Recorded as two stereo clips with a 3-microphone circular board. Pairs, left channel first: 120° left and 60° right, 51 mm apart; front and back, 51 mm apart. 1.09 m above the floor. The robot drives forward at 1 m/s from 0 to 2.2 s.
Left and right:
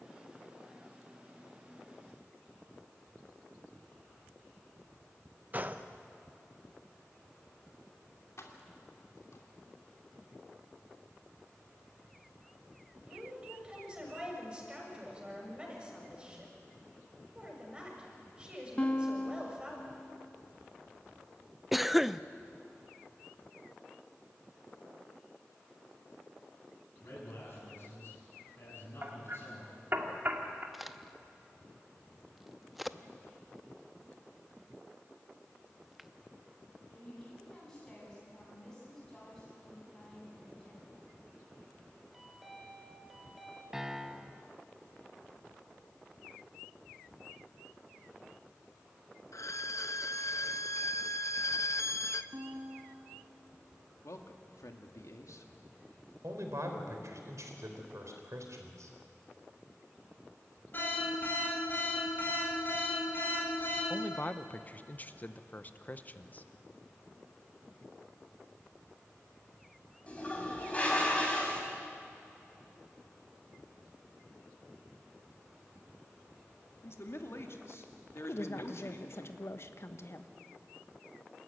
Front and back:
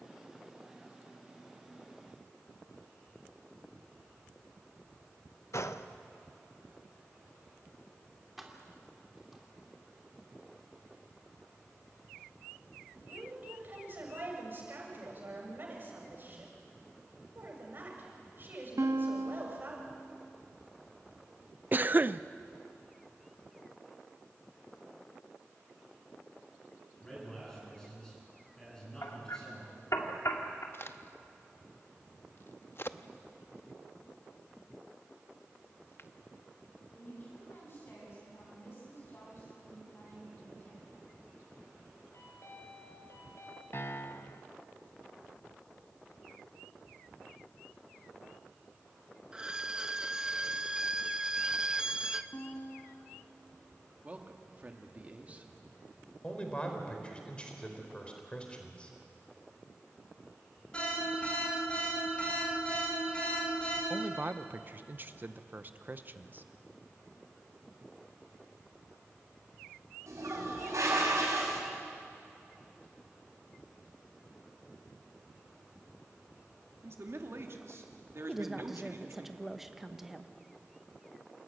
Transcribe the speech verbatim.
Scoundrels are a menace on this ship. More than that, she is not so well found. Redlash, for instance, adds nothing to sentiment. When you keep downstairs, there are Missus Darcy from planning and attending. Welcome, friend of the Ace. Only Bible pictures interested the first Christians. Only Bible pictures interested the first Christians. Since the Middle Ages, there has been no change. He does not deserve that such a blow should come to him.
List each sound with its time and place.
5.5 s a gunshot: 5° right, 0.9 m
8.4 s keys jangling: 95° left, 2.5 m
13.0 s a woman speaking: 130° right, 6.5 m
18.8 s a guitar: 175° right, 1.2 m
21.7 s a cough: 145° right, 0.5 m
27.0 s a man speaking: 75° left, 8 m
29.0 s hammering: 10° right, 2 m
30.7 s a crack: 25° left, 0.7 m
36.9 s a woman speaking: 40° left, 8.5 m
42.1 s a chime: 25° left, 2.5 m
43.7 s a piano: 20° left, 0.7 m
49.3 s a violin: 105° left, 0.6 m
52.3 s a guitar: 55° right, 2.5 m
54.0 s a woman speaking: 120° left, 1.9 m
56.2 s a man speaking: 70° right, 3.5 m
60.7 s an alarm: 70° left, 10 m
63.9 s a man speaking: 155° left, 0.9 m
70.1 s a toilet flushing: 175° right, 4 m
76.8 s a man speaking: 150° left, 2 m
78.3 s a woman speaking: 95° left, 1.2 m